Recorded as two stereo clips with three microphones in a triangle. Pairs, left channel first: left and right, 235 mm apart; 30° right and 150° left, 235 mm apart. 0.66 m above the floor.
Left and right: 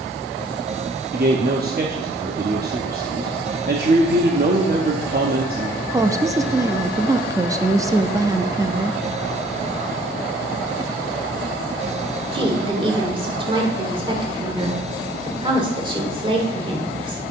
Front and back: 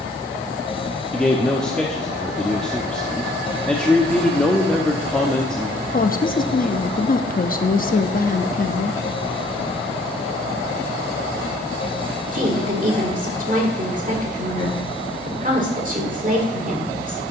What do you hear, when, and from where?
1.1 s a man speaking: 115° right, 0.8 m
5.9 s a woman speaking: 20° right, 0.7 m
12.3 s a woman speaking: 155° right, 1.9 m